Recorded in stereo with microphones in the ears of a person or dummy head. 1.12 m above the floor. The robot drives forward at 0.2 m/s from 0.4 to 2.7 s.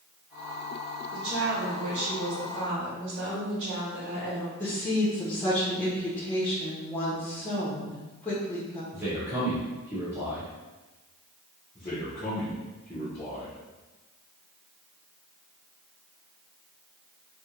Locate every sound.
1.1 s a woman speaking: 55° right (ahead or behind), 1.9 m; by 4.5 s 65° right (ahead or behind), 1.8 m
4.6 s a woman speaking: 10° left (ahead or behind), 0.8 m
8.9 s a man speaking: 15° right (ahead or behind), 1.2 m
11.8 s a man speaking: 15° left (ahead or behind), 0.8 m